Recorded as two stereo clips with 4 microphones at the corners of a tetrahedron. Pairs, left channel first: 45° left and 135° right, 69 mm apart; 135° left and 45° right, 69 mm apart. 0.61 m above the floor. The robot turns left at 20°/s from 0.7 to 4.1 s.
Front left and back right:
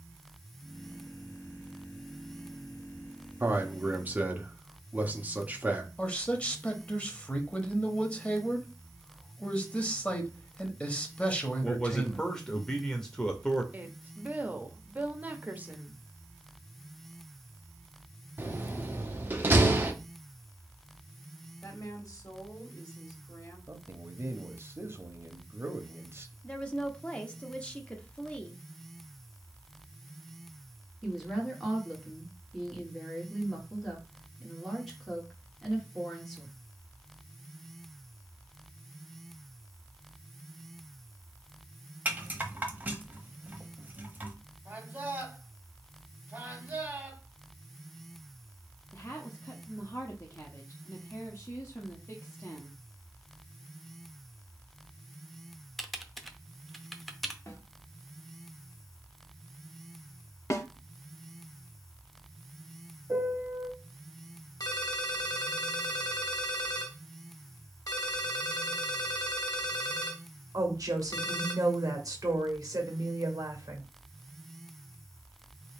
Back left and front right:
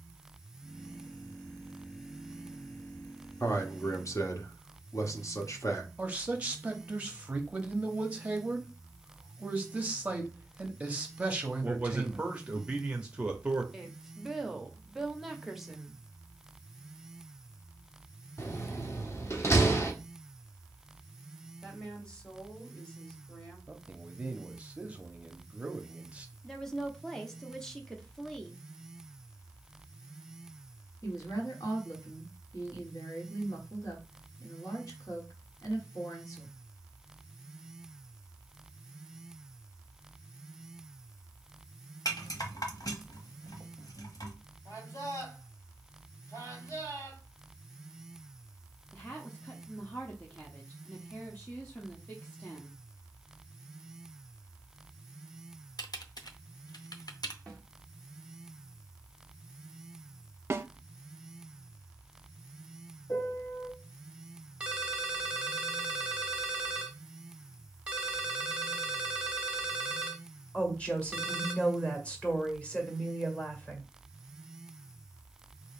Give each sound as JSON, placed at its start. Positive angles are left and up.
{"t": 3.4, "sound": "a man speaking", "azimuth_deg": 175, "distance_m": 1.0}
{"t": 6.0, "sound": "a man speaking", "azimuth_deg": 0, "distance_m": 1.0}
{"t": 11.6, "sound": "a man speaking", "azimuth_deg": -5, "distance_m": 0.7}
{"t": 13.7, "sound": "a woman speaking", "azimuth_deg": -125, "distance_m": 0.8}
{"t": 18.4, "sound": "a door slam", "azimuth_deg": 170, "distance_m": 0.9}
{"t": 21.6, "sound": "a woman speaking", "azimuth_deg": 65, "distance_m": 1.7}
{"t": 23.7, "sound": "a man speaking", "azimuth_deg": -105, "distance_m": 0.8}
{"t": 26.4, "sound": "a woman speaking", "azimuth_deg": 70, "distance_m": 0.8}
{"t": 31.0, "sound": "a woman speaking", "azimuth_deg": 130, "distance_m": 1.5}
{"t": 42.0, "sound": "a rattle", "azimuth_deg": 160, "distance_m": 0.9}
{"t": 44.6, "sound": "a man speaking", "azimuth_deg": 155, "distance_m": 2.5}
{"t": 48.9, "sound": "a woman speaking", "azimuth_deg": 80, "distance_m": 0.8}
{"t": 55.8, "sound": "typing on a keyboard", "azimuth_deg": 135, "distance_m": 0.7}
{"t": 57.5, "sound": "a snare drum", "azimuth_deg": 70, "distance_m": 1.8}
{"t": 60.5, "sound": "a snare drum", "azimuth_deg": 5, "distance_m": 0.6}
{"t": 63.1, "sound": "a piano", "azimuth_deg": 170, "distance_m": 1.3}
{"t": 64.6, "sound": "a ringtone", "azimuth_deg": 30, "distance_m": 1.1}
{"t": 70.5, "sound": "a woman speaking", "azimuth_deg": -155, "distance_m": 1.5}